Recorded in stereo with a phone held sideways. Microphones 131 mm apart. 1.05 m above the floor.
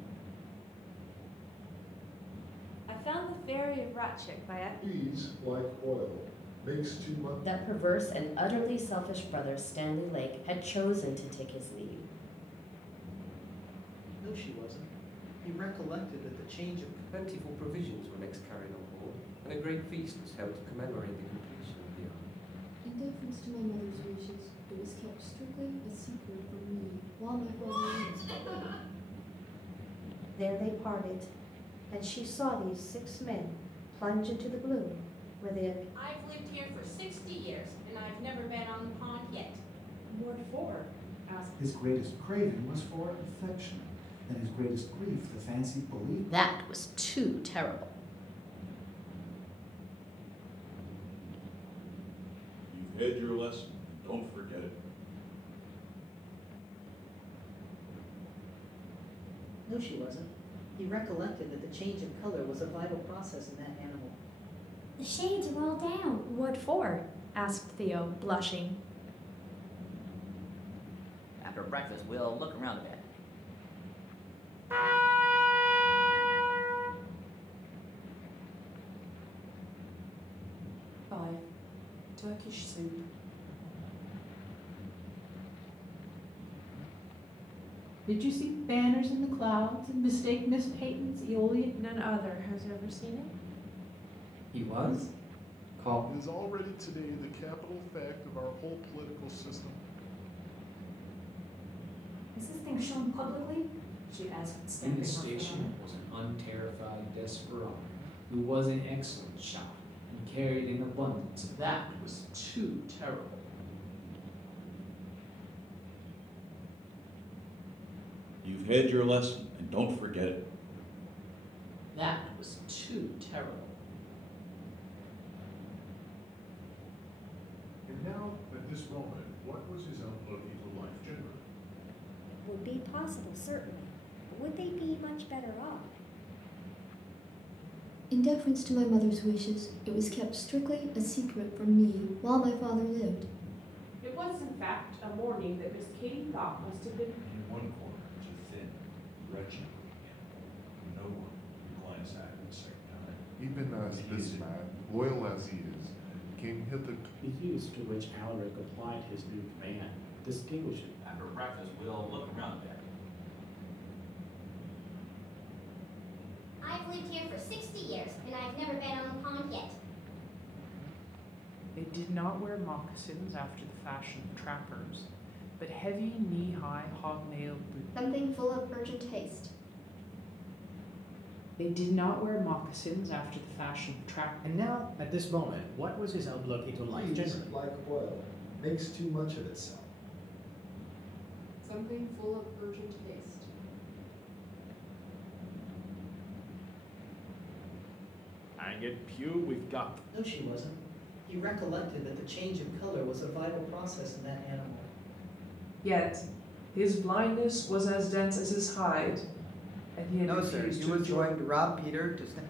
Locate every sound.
2.9 s a woman speaking: 50° left (ahead or behind), 0.8 m; by 4.7 s 5° left (ahead or behind), 0.8 m
4.8 s a man speaking: 35° right (ahead or behind), 2.5 m
7.4 s a woman speaking: 65° left (ahead or behind), 0.9 m
14.2 s a man speaking: 10° left (ahead or behind), 1.2 m
17.1 s a man speaking: 5° right (ahead or behind), 1.0 m
22.8 s a woman speaking: 15° right (ahead or behind), 1.0 m
27.6 s laughter: 15° right (ahead or behind), 2 m
30.3 s a woman speaking: 5° left (ahead or behind), 0.8 m
36.0 s a woman speaking: 35° right (ahead or behind), 2.5 m
40.1 s a woman speaking: 70° right (ahead or behind), 0.7 m
41.6 s a man speaking: 30° right (ahead or behind), 2.5 m
46.3 s a woman speaking: 5° left (ahead or behind), 0.6 m
52.7 s a man speaking: 45° right (ahead or behind), 1.4 m
59.7 s a man speaking: 25° right (ahead or behind), 1.1 m
65.0 s a woman speaking: 45° left (ahead or behind), 1.1 m
66.3 s a woman speaking: centre (ahead or behind), 0.6 m
71.4 s a man speaking: 25° left (ahead or behind), 0.6 m
74.7 s a trumpet: 20° right (ahead or behind), 0.6 m
81.1 s a woman speaking: 30° right (ahead or behind), 0.9 m
88.1 s a woman speaking: 25° right (ahead or behind), 0.8 m
91.8 s a woman speaking: centre (ahead or behind), 0.8 m
94.5 s a man speaking: 65° right (ahead or behind), 1.2 m
96.1 s a man speaking: 25° left (ahead or behind), 0.5 m
102.3 s a woman speaking: 25° right (ahead or behind), 1.4 m
104.8 s a man speaking: 50° right (ahead or behind), 1.7 m
111.6 s a woman speaking: 25° right (ahead or behind), 0.8 m
118.4 s a man speaking: 65° right (ahead or behind), 0.7 m
121.9 s a woman speaking: 45° right (ahead or behind), 1.2 m
127.9 s a man speaking: 55° right (ahead or behind), 1.4 m
132.3 s a woman speaking: 75° left (ahead or behind), 0.6 m
138.1 s a woman speaking: 5° left (ahead or behind), 0.9 m
144.0 s a woman speaking: 15° right (ahead or behind), 1.5 m
147.2 s a man speaking: 40° right (ahead or behind), 3 m
153.4 s a man speaking: 15° right (ahead or behind), 0.7 m
157.2 s a man speaking: 30° right (ahead or behind), 1.2 m
161.0 s a man speaking: 35° right (ahead or behind), 2.5 m
166.6 s a woman speaking: 25° left (ahead or behind), 1.3 m
171.8 s a woman speaking: 15° left (ahead or behind), 0.7 m
177.9 s a woman speaking: 10° left (ahead or behind), 1.1 m
181.6 s a woman speaking: 65° left (ahead or behind), 0.5 m
184.4 s a man speaking: 30° right (ahead or behind), 0.5 m
186.9 s a man speaking: 30° left (ahead or behind), 1.5 m
191.6 s a woman speaking: 30° right (ahead or behind), 2.5 m
198.6 s a man speaking: 5° left (ahead or behind), 0.6 m
200.1 s a man speaking: 65° right (ahead or behind), 1.9 m
205.8 s a woman speaking: 30° left (ahead or behind), 0.9 m
210.2 s a man speaking: 10° right (ahead or behind), 0.7 m